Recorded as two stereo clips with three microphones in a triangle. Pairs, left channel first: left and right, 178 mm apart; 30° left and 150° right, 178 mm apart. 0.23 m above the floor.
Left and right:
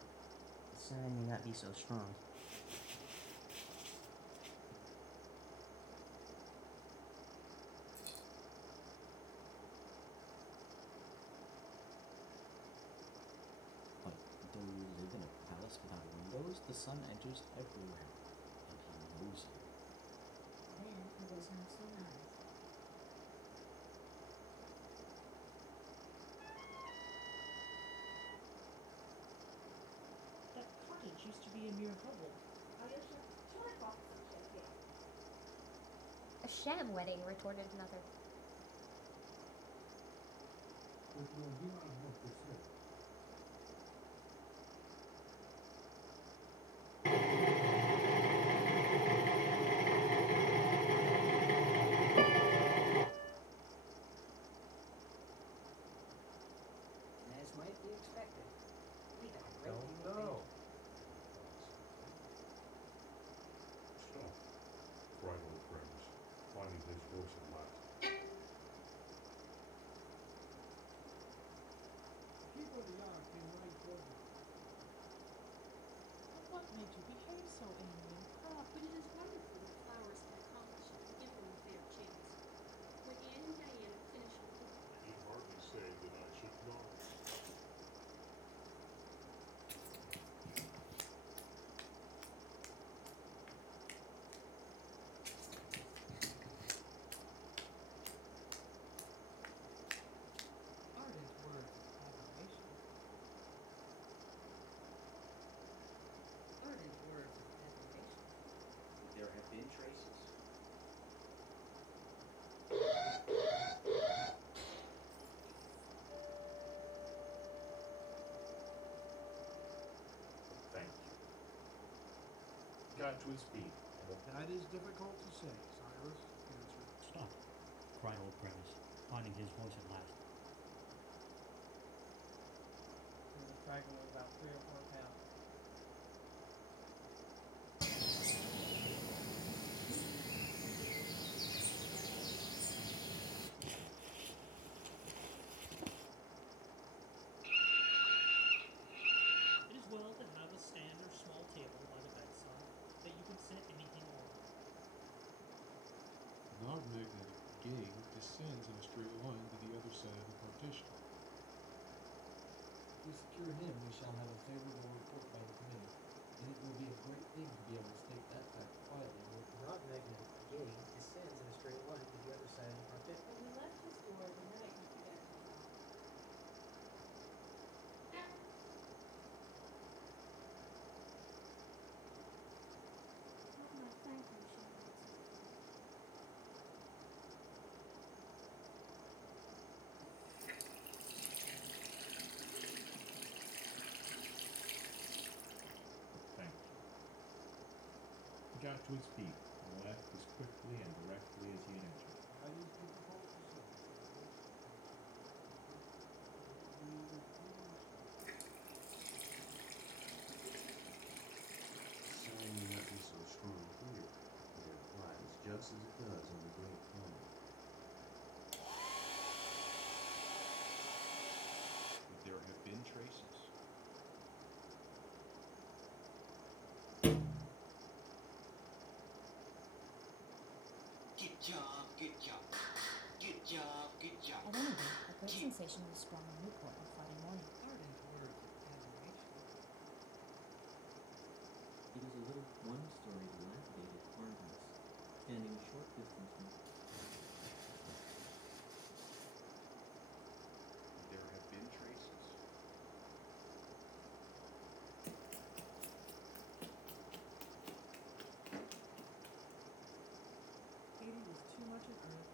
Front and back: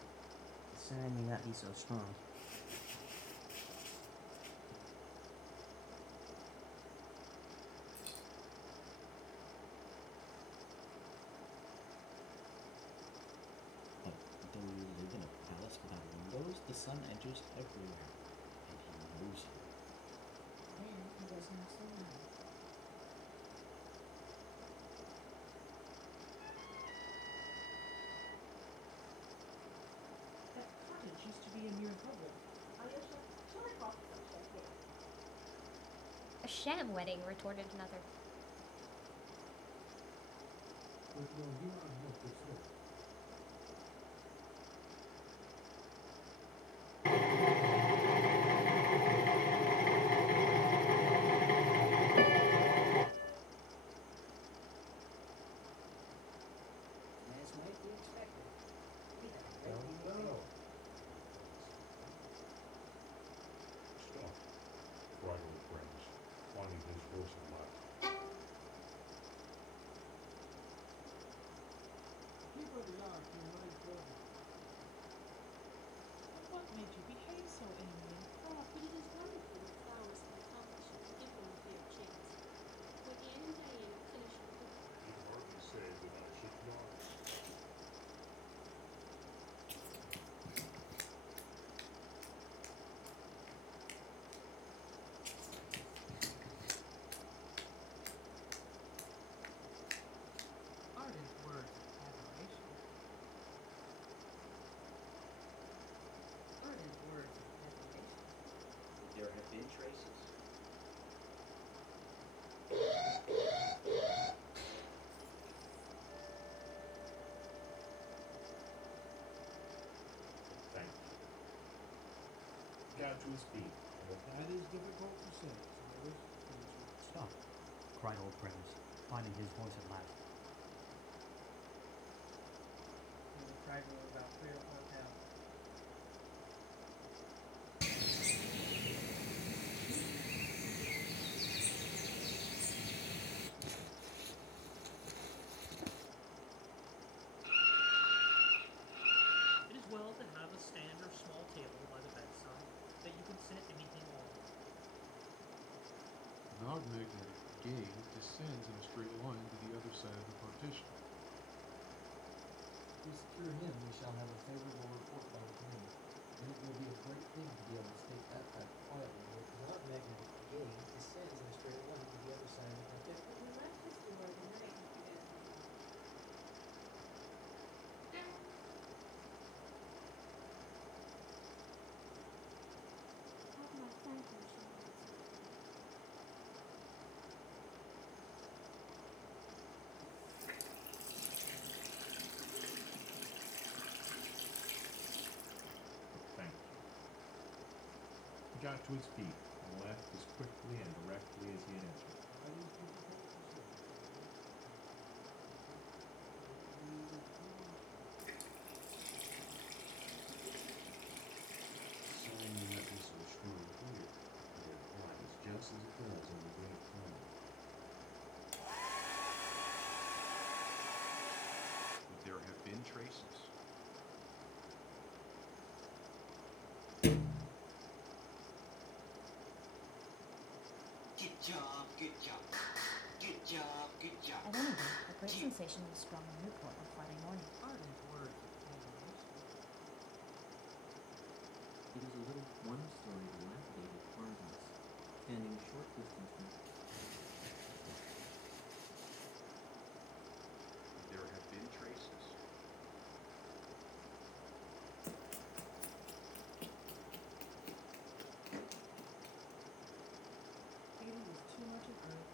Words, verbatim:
Sad may not be so strong. But though we live in a palace without windows, the sun enters everywhere, and he knows it. And he doesn't have sunlight. That cottage used to be a mere hovel. A sham wedding, retorted another. As might be expected. Don't know. Stop. Right, old friends. Finding his horse at last. Keep it locked in my brother. What made you behave so, Amy? Oh, but it is wonderful that flowers have accomplished to give them a fair chance. When Anne and Diana finish with it, you hardly say that I should not. There have been traces. Thank you. Got to his feet. That is difficult to say, Cyrus. Stop, cried old Prentice, finding his voice at last. There was a fragment of about three or four pounds. Well to have a stand or small table by the bedside that you can set anything on. An augmented gate descends in a straight line to the other side of the partition. If we secure him, we shall have a favorable report by the committee. And it will be a great thing to be able to state that fact quietly. An augmented gate descends in a straight line to the other side of the partition. But we left this door the night. He got to his feet and left as quickly and directly as he had entered. Sun may not be so strong here, but it applies just as it does on the great planet. But there have been traces. Good job, good job, good job, good job. At any rate, a great sensation was sprung in Newport on Friday morning. Ardent words of admiration. It is a little one-story, dilapidated farmhouse, standing a short distance from. There have been traces. Haiti was too much of earth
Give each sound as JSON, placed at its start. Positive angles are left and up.
{"t": 0.7, "sound": "a man speaking", "azimuth_deg": 125, "distance_m": 1.2}
{"t": 2.3, "sound": "crumpling", "azimuth_deg": -5, "distance_m": 2.0}
{"t": 8.0, "sound": "a dropped coin", "azimuth_deg": 160, "distance_m": 3.5}
{"t": 14.0, "sound": "a man speaking", "azimuth_deg": 40, "distance_m": 1.7}
{"t": 20.7, "sound": "a woman speaking", "azimuth_deg": 160, "distance_m": 4.5}
{"t": 26.4, "sound": "a trumpet", "azimuth_deg": 175, "distance_m": 6.0}
{"t": 30.5, "sound": "a woman speaking", "azimuth_deg": -140, "distance_m": 4.5}
{"t": 32.8, "sound": "a woman speaking", "azimuth_deg": 130, "distance_m": 5.0}
{"t": 36.4, "sound": "a woman speaking", "azimuth_deg": 120, "distance_m": 1.1}
{"t": 41.1, "sound": "a man speaking", "azimuth_deg": 160, "distance_m": 4.0}
{"t": 47.0, "sound": "a drill", "azimuth_deg": 55, "distance_m": 2.5}
{"t": 52.2, "sound": "a piano", "azimuth_deg": -130, "distance_m": 1.1}
{"t": 57.2, "sound": "a man speaking", "azimuth_deg": 170, "distance_m": 9.5}
{"t": 59.4, "sound": "a man speaking", "azimuth_deg": -175, "distance_m": 9.0}
{"t": 64.0, "sound": "a man speaking", "azimuth_deg": 165, "distance_m": 5.5}
{"t": 68.0, "sound": "a violin", "azimuth_deg": 95, "distance_m": 0.5}
{"t": 72.4, "sound": "a man speaking", "azimuth_deg": -105, "distance_m": 1.8}
{"t": 76.3, "sound": "a woman speaking", "azimuth_deg": 45, "distance_m": 1.7}
{"t": 78.7, "sound": "a woman speaking", "azimuth_deg": -95, "distance_m": 3.0}
{"t": 84.9, "sound": "a man speaking", "azimuth_deg": -140, "distance_m": 6.5}
{"t": 87.0, "sound": "scissors", "azimuth_deg": -165, "distance_m": 3.0}
{"t": 89.7, "sound": "footsteps", "azimuth_deg": -100, "distance_m": 1.4}
{"t": 95.2, "sound": "footsteps", "azimuth_deg": -110, "distance_m": 2.5}
{"t": 101.0, "sound": "a man speaking", "azimuth_deg": -55, "distance_m": 2.5}
{"t": 106.6, "sound": "a man speaking", "azimuth_deg": 60, "distance_m": 4.0}
{"t": 109.0, "sound": "a man speaking", "azimuth_deg": 165, "distance_m": 5.0}
{"t": 112.7, "sound": "an alarm", "azimuth_deg": 170, "distance_m": 7.0}
{"t": 114.5, "sound": "a gunshot", "azimuth_deg": -145, "distance_m": 6.5}
{"t": 116.1, "sound": "a flute", "azimuth_deg": -170, "distance_m": 7.0}
{"t": 120.5, "sound": "a man speaking", "azimuth_deg": 180, "distance_m": 9.0}
{"t": 124.2, "sound": "a man speaking", "azimuth_deg": 180, "distance_m": 2.0}
{"t": 127.0, "sound": "a man speaking", "azimuth_deg": -85, "distance_m": 1.4}
{"t": 133.3, "sound": "a man speaking", "azimuth_deg": -140, "distance_m": 8.0}
{"t": 137.8, "sound": "a bird", "azimuth_deg": 25, "distance_m": 1.5}
{"t": 143.6, "sound": "crumpling", "azimuth_deg": -130, "distance_m": 1.0}
{"t": 147.4, "sound": "a scream", "azimuth_deg": -85, "distance_m": 2.5}
{"t": 149.7, "sound": "a man speaking", "azimuth_deg": -55, "distance_m": 2.5}
{"t": 156.5, "sound": "a man speaking", "azimuth_deg": -70, "distance_m": 1.8}
{"t": 162.9, "sound": "a man speaking", "azimuth_deg": 145, "distance_m": 6.5}
{"t": 169.5, "sound": "a man speaking", "azimuth_deg": 170, "distance_m": 9.0}
{"t": 173.3, "sound": "a woman speaking", "azimuth_deg": -150, "distance_m": 7.0}
{"t": 178.1, "sound": "a violin", "azimuth_deg": -170, "distance_m": 6.0}
{"t": 183.6, "sound": "a woman speaking", "azimuth_deg": -100, "distance_m": 2.0}
{"t": 190.0, "sound": "a running tap", "azimuth_deg": -80, "distance_m": 1.7}
{"t": 196.1, "sound": "a man speaking", "azimuth_deg": -65, "distance_m": 2.0}
{"t": 202.3, "sound": "a man speaking", "azimuth_deg": -170, "distance_m": 8.0}
{"t": 208.2, "sound": "a running tap", "azimuth_deg": -115, "distance_m": 2.0}
{"t": 212.1, "sound": "a man speaking", "azimuth_deg": -160, "distance_m": 4.0}
{"t": 218.5, "sound": "a hair dryer", "azimuth_deg": 95, "distance_m": 1.3}
{"t": 222.1, "sound": "a man speaking", "azimuth_deg": -60, "distance_m": 1.5}
{"t": 227.0, "sound": "a thud", "azimuth_deg": 10, "distance_m": 1.3}
{"t": 231.2, "sound": "singing", "azimuth_deg": -35, "distance_m": 2.5}
{"t": 234.4, "sound": "a woman speaking", "azimuth_deg": -70, "distance_m": 1.3}
{"t": 237.6, "sound": "a man speaking", "azimuth_deg": 95, "distance_m": 2.0}
{"t": 241.9, "sound": "a man speaking", "azimuth_deg": -50, "distance_m": 2.5}
{"t": 246.7, "sound": "crumpling", "azimuth_deg": -155, "distance_m": 3.5}
{"t": 250.9, "sound": "a man speaking", "azimuth_deg": 120, "distance_m": 3.5}
{"t": 255.0, "sound": "running footsteps", "azimuth_deg": -75, "distance_m": 0.7}
{"t": 258.5, "sound": "a door slam", "azimuth_deg": -175, "distance_m": 4.0}
{"t": 261.0, "sound": "a woman speaking", "azimuth_deg": -115, "distance_m": 2.0}